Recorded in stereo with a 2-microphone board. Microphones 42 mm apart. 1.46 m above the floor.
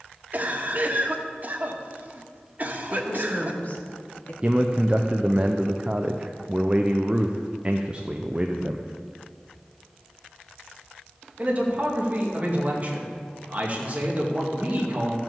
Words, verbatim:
Footsteps. Gimli conducted the men to the cottage, where Lady Ruth anxiously awaited them. In the topography of intellection, I should say that what we call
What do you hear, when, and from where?
0.3 s a cough: 40° right (ahead or behind), 1.6 m
2.9 s a woman speaking: 40° left (ahead or behind), 2.5 m
4.4 s a man speaking: 30° right (ahead or behind), 0.6 m
11.4 s a man speaking: 40° right (ahead or behind), 2.5 m